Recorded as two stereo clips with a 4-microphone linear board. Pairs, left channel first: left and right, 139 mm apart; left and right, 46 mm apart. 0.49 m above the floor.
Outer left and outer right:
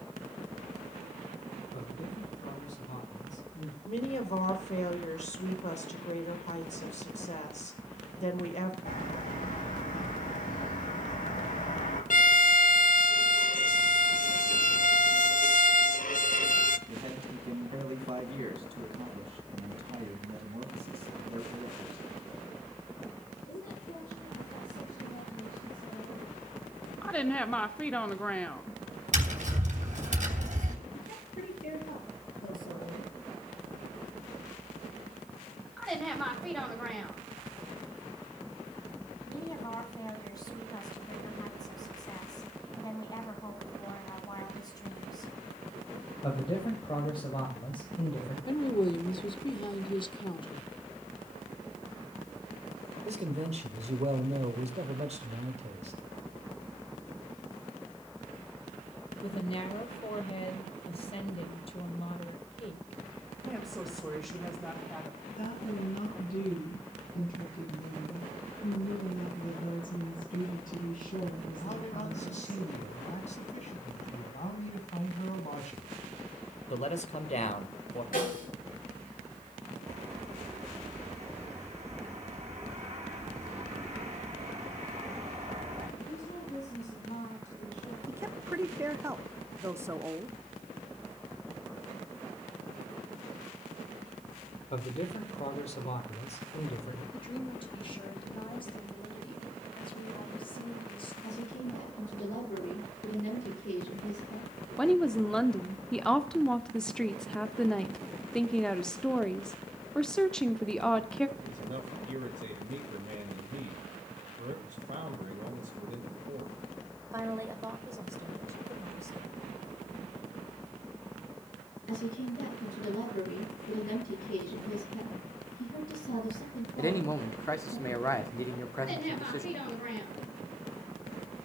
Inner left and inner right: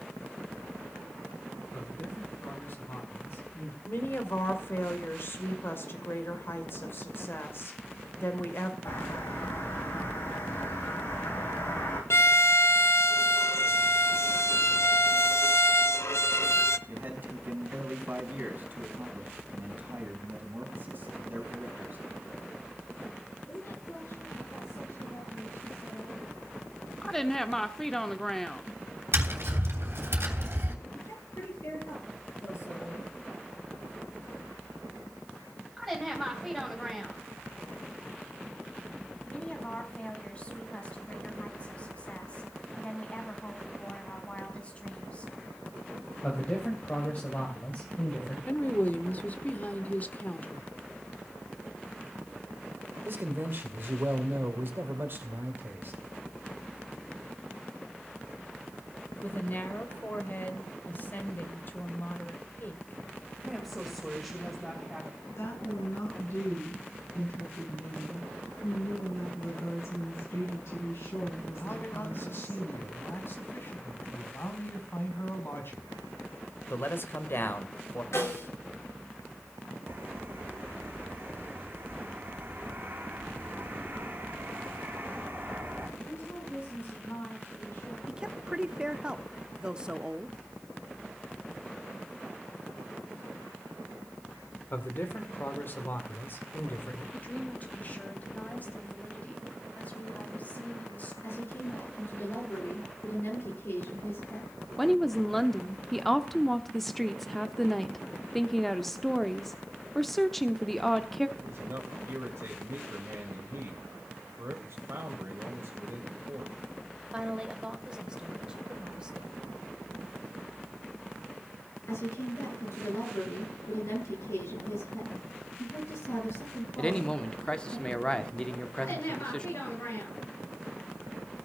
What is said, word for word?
Many of our failures sweep us to greater heights of success than we ever. It had taken nearly five years to accomplish an entire metamorphosis of their predictors. I didn't have my feet on the ground. I didn't have my feet on the ground. Many of our failures sweep us to greater heights of success than we ever hoped for in our wildest dreams. Of the different progress of opulence in different... Henry Williams was behind his counter. This convention, as you well know, was never much to my taste. With a narrow forehead ascending to a moderate peak. I am so sorry she has not had it. That will not do, interrupted Miranda. You know the matter of those things needed to be shown. How did I succeed? Not sufficiently. Allow me to find her a lodging. So let us come down for her. He kept pretty fair health, though so old. Of the different progress of opulence in different... The dreamer, to be sure, denies the validity until you have received this presently out into the library with an empty page in his head. When he was in London, he often walked the streets half the night, thinking out his stories, or searching for the odd character. It was enough to irritate a weaker man indeed, for it was foundering almost within the court. Finally, a thought was instant which he could not escape. As he came back into the library with an empty page in his head, he had decided something. At any moment, crisis may arrive, needing your presence and decision.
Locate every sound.
1.7 s a man speaking: 55° left (ahead or behind), 6 m; by 3.8 s 65° left (ahead or behind), 4 m
3.9 s a woman speaking: 55° left (ahead or behind), 2 m
8.8 s a bird: 75° left (ahead or behind), 8 m
12.1 s a violin: 75° left (ahead or behind), 0.6 m
16.9 s a man speaking: 45° right (ahead or behind), 4.5 m
23.5 s a woman speaking: 80° left, 7.5 m
27.0 s a woman speaking: 10° left (ahead or behind), 0.8 m
29.1 s tapping: 60° right (ahead or behind), 3 m
30.9 s a woman speaking: 75° left (ahead or behind), 8.5 m
35.8 s a woman speaking: centre (ahead or behind), 3 m
39.3 s a woman speaking: 30° left (ahead or behind), 3.5 m
46.2 s a man speaking: 35° left (ahead or behind), 2.5 m
48.5 s a woman speaking: 35° left (ahead or behind), 1.1 m
53.0 s a man speaking: 50° right (ahead or behind), 2 m
59.2 s a woman speaking: 45° left (ahead or behind), 2.0 m
63.4 s a woman speaking: centre (ahead or behind), 2.5 m
65.4 s a woman speaking: 80° left, 6.5 m
71.6 s a man speaking: 55° left (ahead or behind), 3.5 m
76.7 s a man speaking: 55° left (ahead or behind), 1.7 m
78.1 s a snare drum: 80° left, 10 m
79.9 s a bird: 50° right (ahead or behind), 3 m
86.0 s a woman speaking: 65° left (ahead or behind), 4.5 m
88.1 s a woman speaking: 20° right (ahead or behind), 0.7 m
94.7 s a man speaking: 50° left (ahead or behind), 1.7 m
97.1 s a woman speaking: 40° left (ahead or behind), 3.5 m
101.2 s a woman speaking: 65° left (ahead or behind), 8 m
104.8 s a woman speaking: 5° left (ahead or behind), 0.8 m
111.4 s a man speaking: 65° right (ahead or behind), 2 m
117.1 s a woman speaking: 20° right (ahead or behind), 1.7 m
121.9 s a woman speaking: 80° left, 8 m
126.8 s a man speaking: 20° left (ahead or behind), 0.8 m
128.8 s a woman speaking: 80° left, 8 m